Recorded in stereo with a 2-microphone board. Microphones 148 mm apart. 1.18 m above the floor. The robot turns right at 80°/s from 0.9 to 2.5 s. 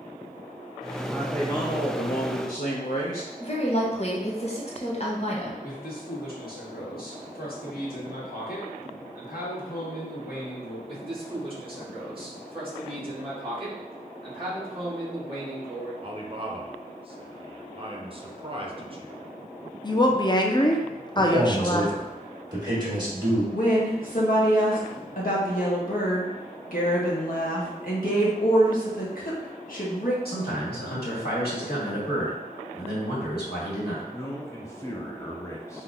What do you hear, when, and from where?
1.1 s a man speaking: 10° right, 0.7 m; by 3.3 s 105° left, 0.7 m
3.4 s a woman speaking: 45° left (ahead or behind), 1.2 m
5.6 s a man speaking: 75° left (ahead or behind), 1.6 m
10.9 s a man speaking: 35° right (ahead or behind), 1.9 m
16.0 s a man speaking: 35° right (ahead or behind), 0.7 m
19.8 s a woman speaking: 30° left (ahead or behind), 0.6 m
21.2 s a man speaking: 25° right (ahead or behind), 2.0 m
23.5 s a woman speaking: 65° left (ahead or behind), 1.5 m
30.2 s a man speaking: 85° left, 1.8 m
34.1 s a man speaking: 20° left (ahead or behind), 0.6 m